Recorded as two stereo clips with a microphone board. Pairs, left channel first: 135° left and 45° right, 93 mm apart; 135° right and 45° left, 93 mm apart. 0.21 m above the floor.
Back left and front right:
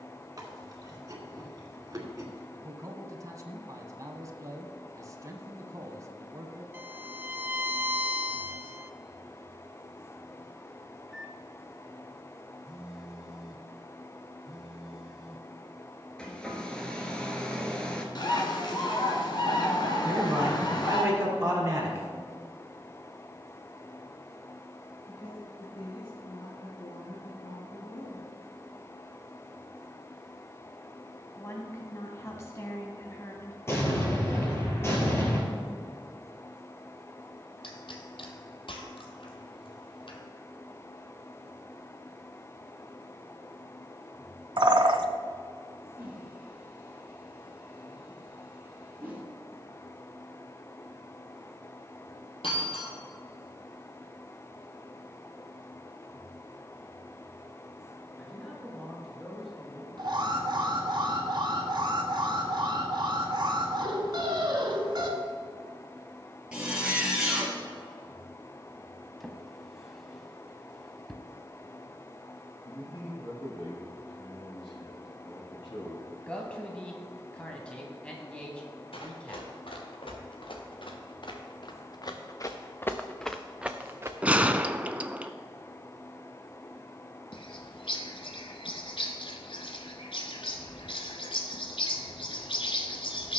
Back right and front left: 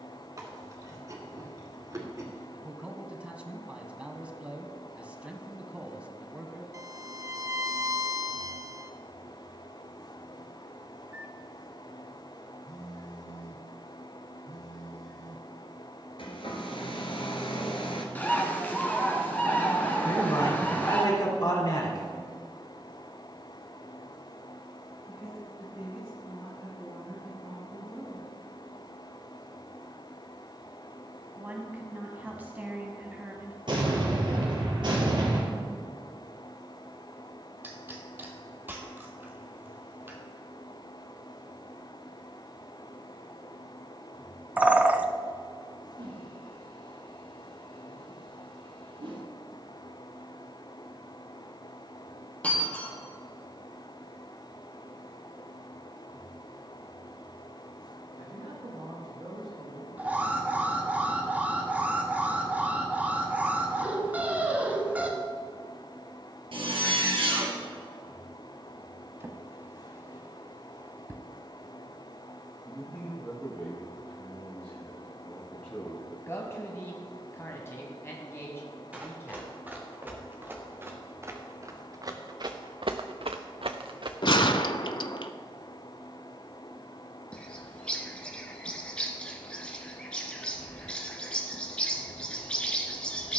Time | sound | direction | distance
0.4 | chewing | straight ahead | 2 m
2.5 | a man speaking | 25° right | 1.3 m
6.7 | a violin | 15° left | 0.6 m
11.0 | a microwave | 40° left | 1.0 m
12.7 | a phone buzzing | 125° right | 2 m
16.2 | a hair dryer | 145° right | 1.5 m
18.1 | a bird | 155° left | 1.8 m
20.0 | a man speaking | 105° right | 4 m
25.1 | a woman speaking | 120° left | 3.5 m
31.4 | a woman speaking | 105° left | 1.1 m
33.7 | an explosion | 75° left | 2.5 m
37.6 | a pop | 110° left | 1.4 m
44.6 | a bird | 30° right | 0.7 m
46.0 | a whoosh | 25° left | 2.5 m
52.4 | breaking glass | 150° left | 3 m
58.2 | a man speaking | 45° left | 3 m
60.0 | an alarm | 25° right | 1.7 m
66.5 | a zipper | 35° left | 2.5 m
69.2 | a drawer | 45° left | 0.8 m
72.7 | a man speaking | 150° left | 3 m
76.3 | a man speaking | 160° right | 1.2 m
78.9 | running footsteps | 120° left | 3 m
84.2 | a gunshot | 120° right | 0.5 m
87.3 | a bird | 145° left | 1.2 m